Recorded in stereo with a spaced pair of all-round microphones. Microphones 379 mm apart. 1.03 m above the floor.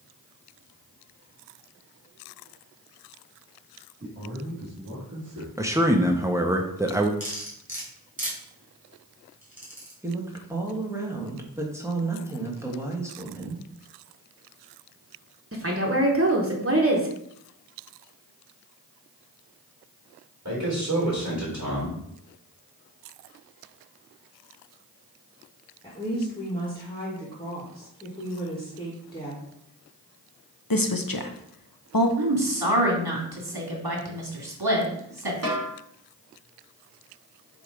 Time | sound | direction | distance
4.0 | a man speaking | 30° right (ahead or behind) | 2.5 m
5.6 | a man speaking | 10° right (ahead or behind) | 0.7 m
7.2 | cutlery clinking | 60° right (ahead or behind) | 3.5 m
10.0 | a woman speaking | 5° right (ahead or behind) | 1.5 m
15.5 | a woman speaking | 35° right (ahead or behind) | 1.0 m
20.4 | a man speaking | 45° right (ahead or behind) | 4 m
25.8 | a woman speaking | 10° left (ahead or behind) | 1.6 m
30.7 | a woman speaking | 60° left (ahead or behind) | 0.9 m
32.2 | a woman speaking | 70° right (ahead or behind) | 2 m
35.4 | a snare drum | 40° right (ahead or behind) | 2 m